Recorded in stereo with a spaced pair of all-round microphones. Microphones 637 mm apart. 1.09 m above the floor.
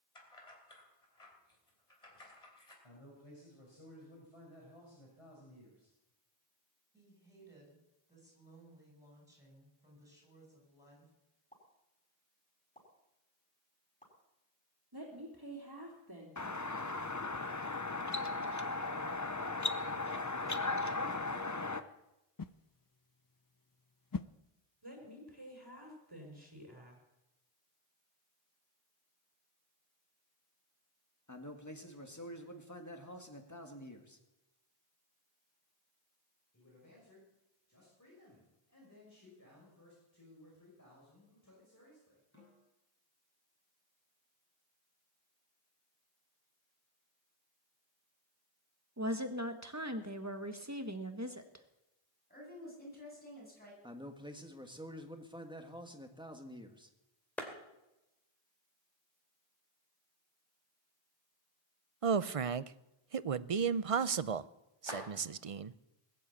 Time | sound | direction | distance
0.1 | keys jangling | 70° left (ahead or behind) | 3.5 m
2.8 | a man speaking | 55° left (ahead or behind) | 4.5 m
6.9 | a woman speaking | 5° right (ahead or behind) | 8.5 m
11.5 | a pop | 10° left (ahead or behind) | 5 m
14.9 | a woman speaking | 35° right (ahead or behind) | 3.5 m
16.4 | a doorbell | 30° left (ahead or behind) | 0.8 m
22.4 | a whoosh | 35° left (ahead or behind) | 0.5 m
24.8 | a woman speaking | 35° right (ahead or behind) | 5.5 m
31.3 | a man speaking | 30° left (ahead or behind) | 2 m
36.5 | a man speaking | 25° left (ahead or behind) | 6 m
42.3 | a snare drum | 20° left (ahead or behind) | 9.5 m
49.0 | a woman speaking | 25° right (ahead or behind) | 1.4 m
52.3 | a woman speaking | 15° left (ahead or behind) | 9.5 m
53.8 | a man speaking | 5° right (ahead or behind) | 1.7 m
57.4 | a clap | centre (ahead or behind) | 2.5 m
62.0 | a man speaking | 60° right (ahead or behind) | 0.7 m
64.9 | a clap | 45° left (ahead or behind) | 4.5 m